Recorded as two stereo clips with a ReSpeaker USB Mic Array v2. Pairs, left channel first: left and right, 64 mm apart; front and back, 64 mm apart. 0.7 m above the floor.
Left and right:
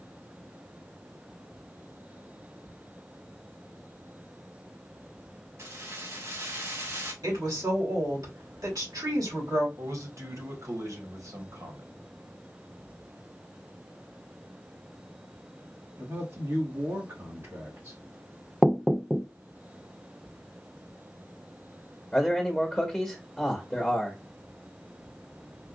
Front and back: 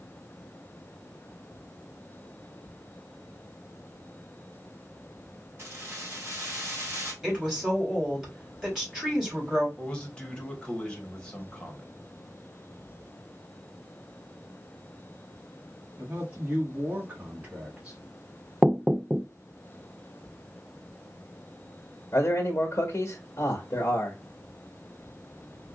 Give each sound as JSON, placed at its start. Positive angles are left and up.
{"t": 5.6, "sound": "keys jangling", "azimuth_deg": -130, "distance_m": 2.0}
{"t": 7.2, "sound": "a woman speaking", "azimuth_deg": -100, "distance_m": 3.5}
{"t": 9.8, "sound": "a man speaking", "azimuth_deg": -75, "distance_m": 1.6}
{"t": 16.0, "sound": "a man speaking", "azimuth_deg": -120, "distance_m": 1.6}
{"t": 18.6, "sound": "knocking", "azimuth_deg": 180, "distance_m": 0.5}
{"t": 22.1, "sound": "a man speaking", "azimuth_deg": 10, "distance_m": 1.2}